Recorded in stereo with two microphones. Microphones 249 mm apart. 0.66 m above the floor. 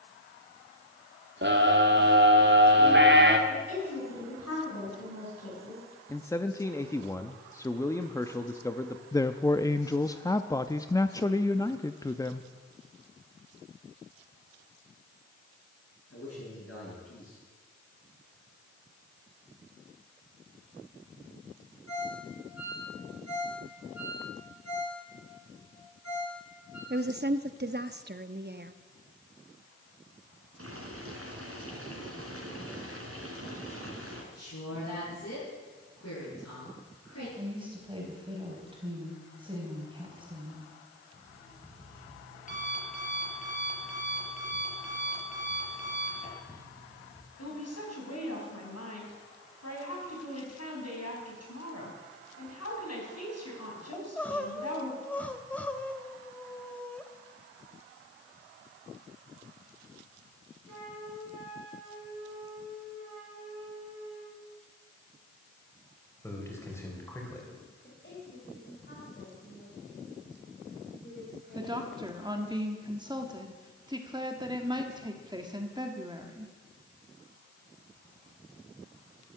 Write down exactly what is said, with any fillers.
It's easily impossible in most cases. In seventeen eighty-one, Sir William Herschel discovered the Therefore angels have bodies naturally united to them. There was a sense of disaster in the air. Sure that's it? Queried Tom. Creighton used to play the fiddle between sitting on the capstan. It will be such a weight off my mind, for I have to go to town day after tomorrow. And how can I face your Aunt Josephine without... Food is consumed quickly. The doctor, on being consulted, declared that it might take place in February.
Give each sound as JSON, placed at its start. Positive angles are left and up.
{"t": 1.4, "sound": "a scream", "side_deg": -45, "distance_m": 1.8}
{"t": 3.5, "sound": "a woman speaking", "side_deg": 75, "distance_m": 6.0}
{"t": 6.1, "sound": "a man speaking", "side_deg": 10, "distance_m": 0.7}
{"t": 9.1, "sound": "a man speaking", "side_deg": 15, "distance_m": 0.5}
{"t": 16.1, "sound": "a man speaking", "side_deg": 65, "distance_m": 9.5}
{"t": 21.9, "sound": "a ringtone", "side_deg": 60, "distance_m": 6.5}
{"t": 26.9, "sound": "a woman speaking", "side_deg": -40, "distance_m": 0.7}
{"t": 30.6, "sound": "boiling", "side_deg": -65, "distance_m": 3.0}
{"t": 34.3, "sound": "a woman speaking", "side_deg": 85, "distance_m": 10.0}
{"t": 37.4, "sound": "a woman speaking", "side_deg": -20, "distance_m": 4.0}
{"t": 41.1, "sound": "an alarm clock", "side_deg": 30, "distance_m": 5.5}
{"t": 47.4, "sound": "a woman speaking", "side_deg": 80, "distance_m": 5.0}
{"t": 53.9, "sound": "crying", "side_deg": 5, "distance_m": 1.0}
{"t": 60.7, "sound": "a flute", "side_deg": 85, "distance_m": 9.5}
{"t": 66.2, "sound": "a man speaking", "side_deg": 10, "distance_m": 4.0}
{"t": 67.8, "sound": "a woman speaking", "side_deg": 40, "distance_m": 4.5}
{"t": 71.5, "sound": "a woman speaking", "side_deg": -15, "distance_m": 1.6}